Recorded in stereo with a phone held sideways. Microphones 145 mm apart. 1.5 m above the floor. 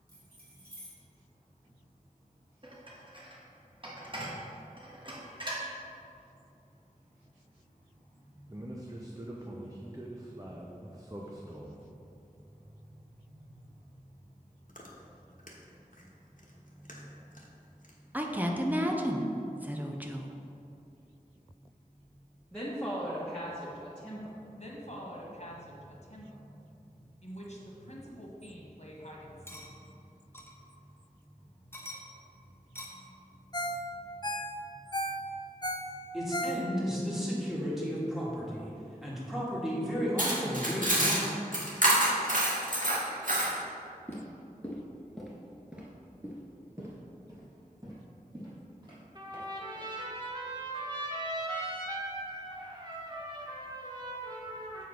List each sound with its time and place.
0.1 s keys jangling: 75° right (ahead or behind), 2.5 m
2.6 s dishes clattering: 35° right (ahead or behind), 1.3 m
8.5 s a man speaking: 25° right (ahead or behind), 0.7 m
14.7 s chewing: 60° left (ahead or behind), 1.1 m
18.1 s a woman speaking: 10° right (ahead or behind), 0.7 m
22.5 s a woman speaking: 5° left (ahead or behind), 1.1 m
24.6 s a woman speaking: 45° left (ahead or behind), 1.2 m
29.5 s cutlery clinking: 15° left (ahead or behind), 0.8 m
33.5 s a ringtone: 30° left (ahead or behind), 0.6 m
36.1 s a man speaking: centre (ahead or behind), 1.9 m
40.2 s cutlery clinking: 65° right (ahead or behind), 1.7 m
44.1 s footsteps: 15° left (ahead or behind), 1.5 m; by 49.9 s 30° right (ahead or behind), 3.5 m
49.1 s a trumpet: 30° right (ahead or behind), 1.2 m